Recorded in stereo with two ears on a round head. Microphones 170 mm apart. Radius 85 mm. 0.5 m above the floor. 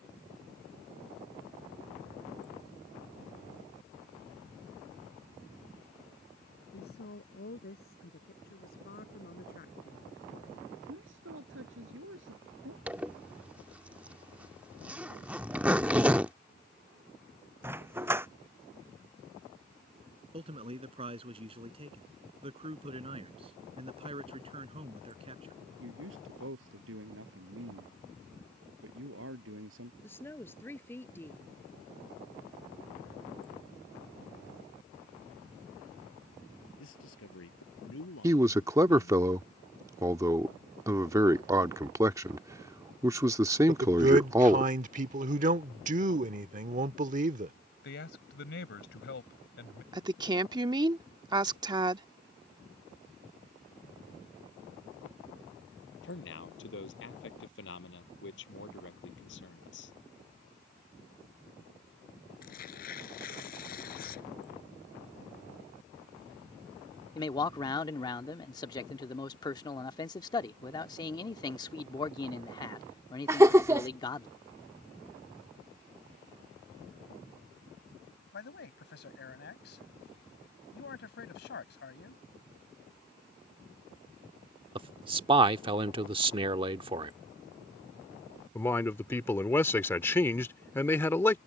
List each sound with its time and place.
6.7 s a woman speaking: 60° left (ahead or behind); by 10.8 s 50° left (ahead or behind)
10.9 s a woman speaking: 75° right (ahead or behind)
12.9 s a zipper: 10° right (ahead or behind)
17.6 s a dog barking: 15° right (ahead or behind)
20.3 s a man speaking: 30° right (ahead or behind)
25.8 s a man speaking: 80° right
30.0 s a woman speaking: 10° left (ahead or behind)
36.8 s a man speaking: 75° left (ahead or behind)
38.2 s a man speaking: 15° right (ahead or behind)
43.7 s a man speaking: 45° right (ahead or behind)
47.8 s a man speaking: 65° left (ahead or behind)
49.9 s a woman speaking: 20° right (ahead or behind)
56.0 s a man speaking: 65° left (ahead or behind)
62.4 s tearing paper: 50° left (ahead or behind)
67.2 s a man speaking: 20° left (ahead or behind)
73.3 s laughter: 15° right (ahead or behind)
78.3 s a man speaking: 60° left (ahead or behind)
84.8 s a man speaking: 30° right (ahead or behind)
88.5 s a man speaking: 15° left (ahead or behind)